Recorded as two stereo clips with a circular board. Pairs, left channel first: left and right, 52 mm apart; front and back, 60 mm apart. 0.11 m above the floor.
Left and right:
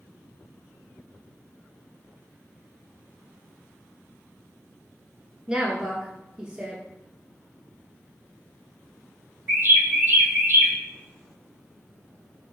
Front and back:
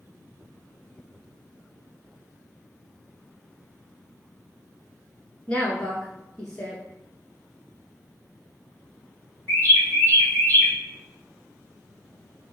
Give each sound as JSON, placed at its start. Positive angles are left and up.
{"t": 5.5, "sound": "a woman speaking", "azimuth_deg": -40, "distance_m": 1.1}
{"t": 9.5, "sound": "a bird", "azimuth_deg": -55, "distance_m": 1.0}